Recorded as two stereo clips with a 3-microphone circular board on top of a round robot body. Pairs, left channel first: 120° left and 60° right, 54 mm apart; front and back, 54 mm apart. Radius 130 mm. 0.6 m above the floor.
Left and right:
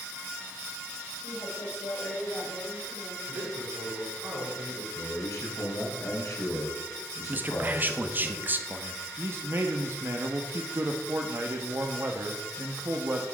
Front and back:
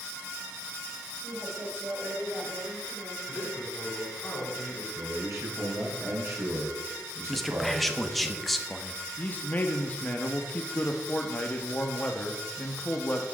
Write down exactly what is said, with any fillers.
Mister Bashwood, she exclaimed. Yeast made in this manner will keep good a fortnight in warm weather. In cold weather.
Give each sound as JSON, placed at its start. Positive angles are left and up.
{"t": 1.2, "sound": "a woman speaking", "azimuth_deg": 135, "distance_m": 4.5}
{"t": 3.3, "sound": "a man speaking", "azimuth_deg": -55, "distance_m": 6.5}
{"t": 4.9, "sound": "a man speaking", "azimuth_deg": 150, "distance_m": 4.5}
{"t": 7.3, "sound": "a man speaking", "azimuth_deg": -85, "distance_m": 1.5}
{"t": 9.2, "sound": "a man speaking", "azimuth_deg": -50, "distance_m": 1.3}